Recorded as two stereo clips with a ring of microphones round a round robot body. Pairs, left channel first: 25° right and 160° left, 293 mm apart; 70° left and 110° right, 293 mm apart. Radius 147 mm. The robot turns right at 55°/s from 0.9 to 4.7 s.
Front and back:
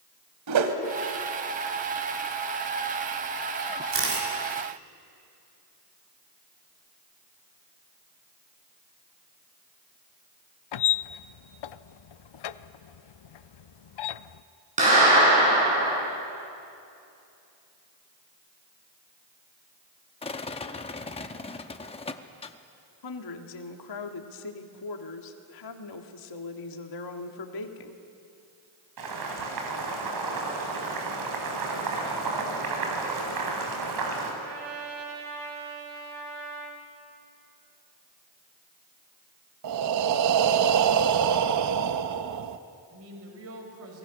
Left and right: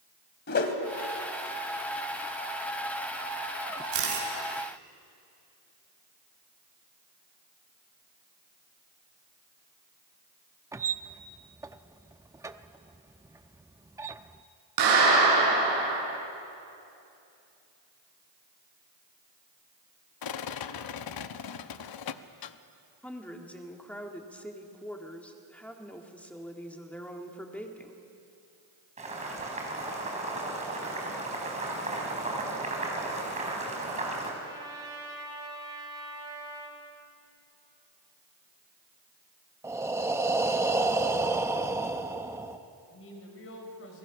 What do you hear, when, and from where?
0.5 s a whoosh: 125° left, 1.9 m
3.9 s a camera shutter: 160° right, 5.5 m; by 4.3 s 140° right, 5.5 m
10.7 s a squeak: 30° right, 0.6 m
14.8 s a clap: 135° right, 8 m
20.2 s a rattle: 50° left, 0.8 m
23.0 s a woman speaking: 20° right, 1.9 m
29.0 s boiling: straight behind, 4.5 m
34.4 s a trumpet: 170° left, 4.5 m
39.6 s breathing: 165° left, 0.9 m
42.9 s a woman speaking: 115° left, 3.5 m